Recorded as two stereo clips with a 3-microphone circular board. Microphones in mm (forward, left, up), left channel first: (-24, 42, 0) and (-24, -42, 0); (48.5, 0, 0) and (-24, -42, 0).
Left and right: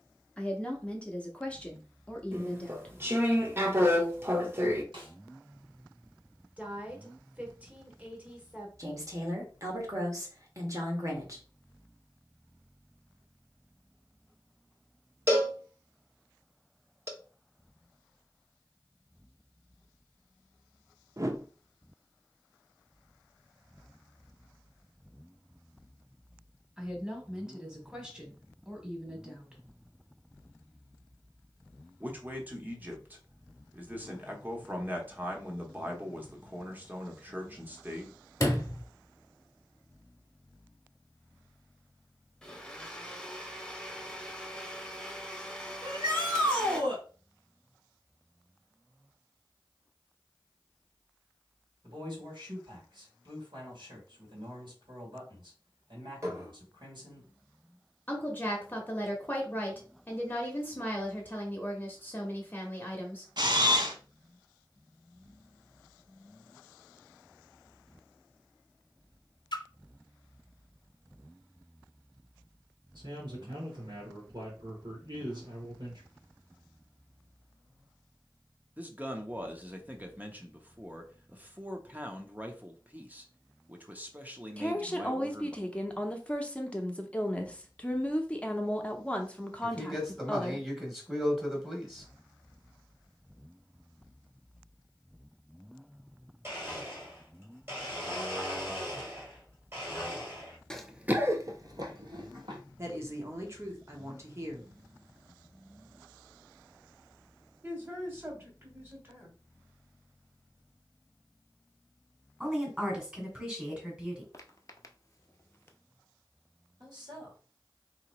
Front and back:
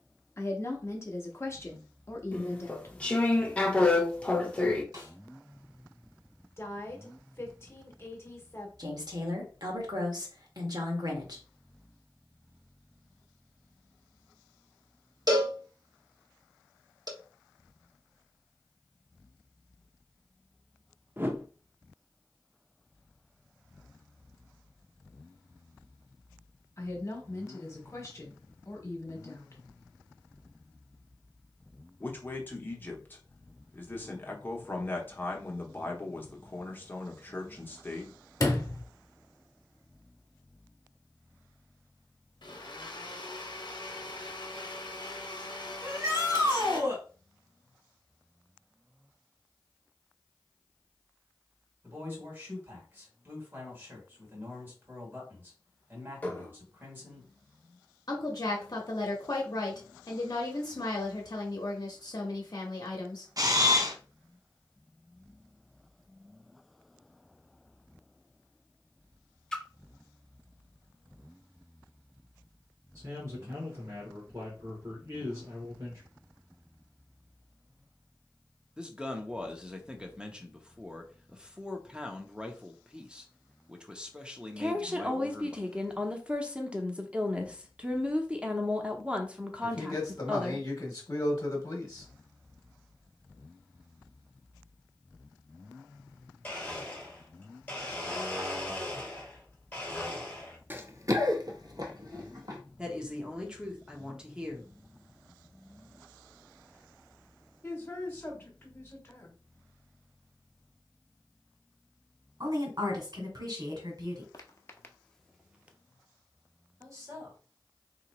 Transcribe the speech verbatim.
I had not meant it as a question, or even a doubt. Chewing Apple, part three. Died fifteen eighty-seven. James Taylor, Albert Gross, and John Greenwich. I had not meant it as a question, or even a doubt. Which way to Egypt? Is this an echo from that time when the Bible was the cornerstone of church and state? No! The boys wore shoe packs, blue flannel shirts with enormous pearl buttons, and macaroons of crimson. Uncle Jack thought the letter quite right, and did not even smile at her telling the organist so many family items. Sam's account of the matter, replied Berber, is, I will venture. This gun was, as I think I've mentioned before, a four-pound rifled piece, which was specially made. Care should always be taken on the first symptoms of illness to remove the animal at once from contact with others. If he gets the money, you can squeal to the police. That is the only truth I want to hear. He is very subject to this attack. Only an artist can appreciate her beauty. Oh, so?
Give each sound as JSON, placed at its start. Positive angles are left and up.
{"t": 0.4, "sound": "a woman speaking", "azimuth_deg": 25, "distance_m": 0.9}
{"t": 2.3, "sound": "chewing", "azimuth_deg": -40, "distance_m": 0.8}
{"t": 4.9, "sound": "a snare drum", "azimuth_deg": -105, "distance_m": 2.0}
{"t": 6.6, "sound": "a woman speaking", "azimuth_deg": -20, "distance_m": 1.3}
{"t": 8.8, "sound": "a woman speaking", "azimuth_deg": -130, "distance_m": 1.4}
{"t": 15.3, "sound": "a cowbell", "azimuth_deg": -145, "distance_m": 1.2}
{"t": 21.2, "sound": "a whoosh", "azimuth_deg": -100, "distance_m": 0.5}
{"t": 26.8, "sound": "a woman speaking", "azimuth_deg": -10, "distance_m": 1.5}
{"t": 32.0, "sound": "a man speaking", "azimuth_deg": -30, "distance_m": 1.0}
{"t": 38.4, "sound": "a sliding door", "azimuth_deg": 55, "distance_m": 1.2}
{"t": 42.4, "sound": "a blender", "azimuth_deg": 5, "distance_m": 0.9}
{"t": 45.8, "sound": "a shout", "azimuth_deg": -100, "distance_m": 2.5}
{"t": 51.8, "sound": "a man speaking", "azimuth_deg": -90, "distance_m": 2.0}
{"t": 56.2, "sound": "dishes clattering", "azimuth_deg": -40, "distance_m": 1.2}
{"t": 58.1, "sound": "a woman speaking", "azimuth_deg": 30, "distance_m": 1.0}
{"t": 63.4, "sound": "a camera shutter", "azimuth_deg": -110, "distance_m": 0.7}
{"t": 69.5, "sound": "a splash", "azimuth_deg": 110, "distance_m": 0.7}
{"t": 73.0, "sound": "a man speaking", "azimuth_deg": -105, "distance_m": 1.3}
{"t": 78.8, "sound": "a man speaking", "azimuth_deg": -95, "distance_m": 0.7}
{"t": 84.6, "sound": "a woman speaking", "azimuth_deg": 150, "distance_m": 0.7}
{"t": 89.6, "sound": "a man speaking", "azimuth_deg": -15, "distance_m": 1.4}
{"t": 96.4, "sound": "a blender", "azimuth_deg": -35, "distance_m": 2.0}
{"t": 100.7, "sound": "running footsteps", "azimuth_deg": 165, "distance_m": 0.6}
{"t": 102.8, "sound": "a woman speaking", "azimuth_deg": -80, "distance_m": 1.0}
{"t": 107.6, "sound": "a man speaking", "azimuth_deg": -30, "distance_m": 1.8}
{"t": 112.4, "sound": "a woman speaking", "azimuth_deg": -170, "distance_m": 2.0}
{"t": 114.3, "sound": "footsteps", "azimuth_deg": 55, "distance_m": 0.7}
{"t": 116.8, "sound": "a woman speaking", "azimuth_deg": -110, "distance_m": 2.5}